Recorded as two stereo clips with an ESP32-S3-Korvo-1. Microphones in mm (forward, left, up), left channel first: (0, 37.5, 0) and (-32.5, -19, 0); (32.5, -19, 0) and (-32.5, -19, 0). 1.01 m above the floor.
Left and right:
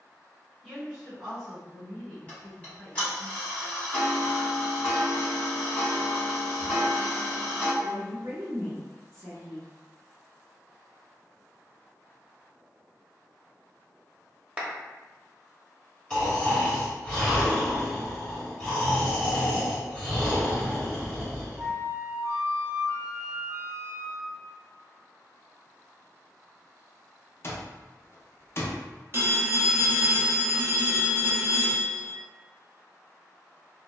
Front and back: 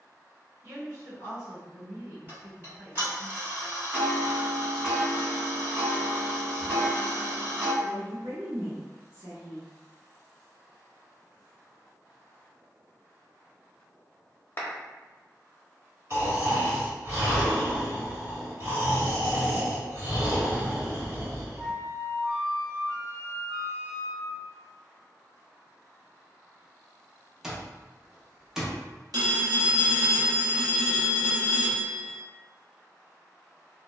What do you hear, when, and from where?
0.6 s a woman speaking: 140° left, 1.5 m
2.3 s ticking: 125° left, 1.4 m
7.8 s a woman speaking: 160° right, 0.8 m
14.6 s a clap: 50° right, 0.6 m
16.1 s snoring: 135° left, 1.4 m
21.6 s a flute: straight behind, 1.1 m
27.4 s an alarm clock: 100° left, 0.6 m
29.1 s a phone ringing: 170° right, 0.7 m